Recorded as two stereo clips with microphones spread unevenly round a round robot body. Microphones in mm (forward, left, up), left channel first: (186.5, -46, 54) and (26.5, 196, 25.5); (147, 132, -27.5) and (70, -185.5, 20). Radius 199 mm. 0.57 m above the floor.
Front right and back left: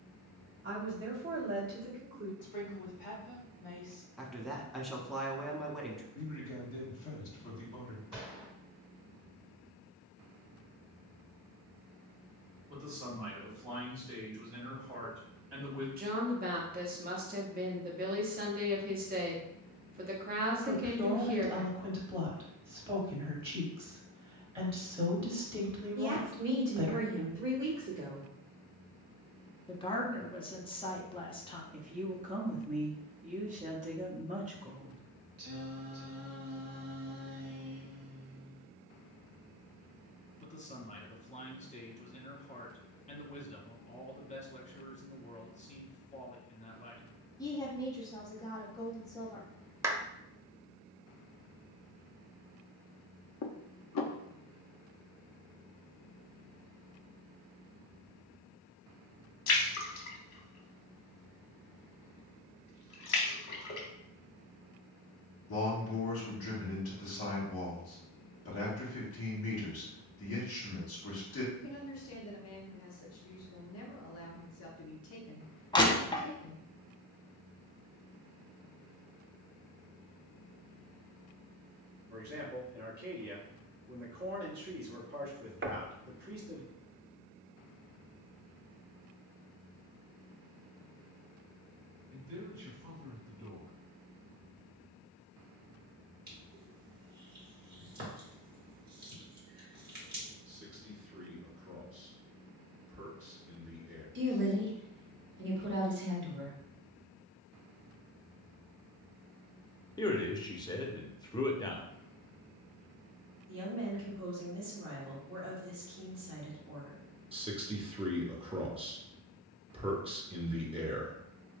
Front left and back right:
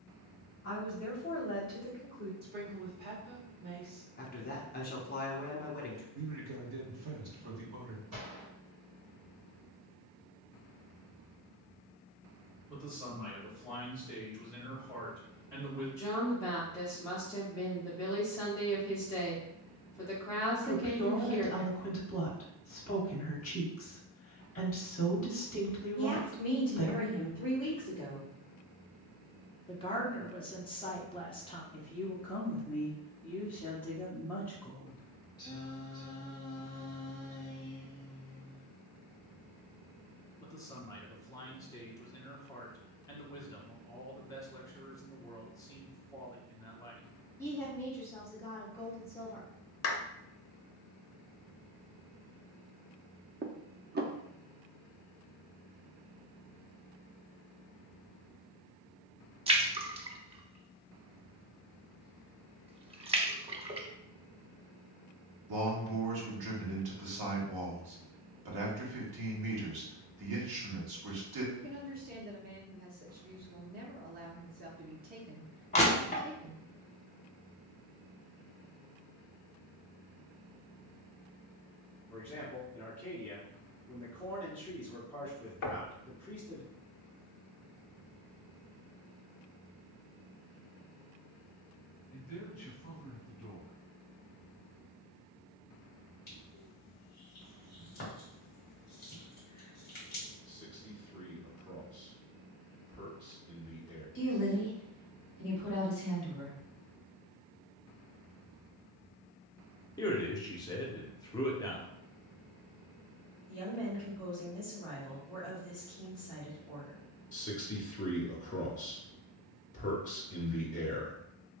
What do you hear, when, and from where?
0.6 s a woman speaking: 110° left, 1.6 m; by 2.3 s straight behind, 1.7 m
2.4 s a woman speaking: 55° right, 1.3 m
4.2 s a man speaking: 40° left, 1.0 m
6.2 s a man speaking: 110° right, 1.0 m
8.1 s a gunshot: 160° right, 1.8 m
12.7 s a man speaking: 170° left, 2.0 m
16.0 s a woman speaking: 140° left, 0.8 m
20.6 s a woman speaking: 85° left, 1.3 m
25.9 s a woman speaking: 145° left, 1.7 m
29.7 s a woman speaking: 15° left, 1.0 m
31.7 s a woman speaking: 145° left, 0.7 m
35.4 s singing: 160° left, 0.5 m
40.4 s a man speaking: 10° left, 1.0 m
47.4 s a woman speaking: 20° left, 1.2 m
49.8 s a clap: 45° left, 0.7 m
53.4 s dishes clattering: 40° right, 0.5 m
59.5 s a splash: 35° right, 0.7 m
65.5 s a man speaking: 95° right, 1.2 m
71.5 s a woman speaking: 40° right, 0.8 m
75.7 s crushing: 20° left, 0.9 m
82.1 s a man speaking: 150° left, 0.9 m
85.6 s knocking: 75° left, 0.5 m
92.1 s a man speaking: 95° left, 1.1 m
96.3 s crushing: 105° left, 1.2 m
100.5 s a man speaking: 175° left, 1.7 m
104.2 s a woman speaking: 95° left, 1.1 m
110.0 s a man speaking: 20° left, 0.7 m
113.5 s a woman speaking: 150° left, 1.5 m
117.3 s a man speaking: 85° left, 0.9 m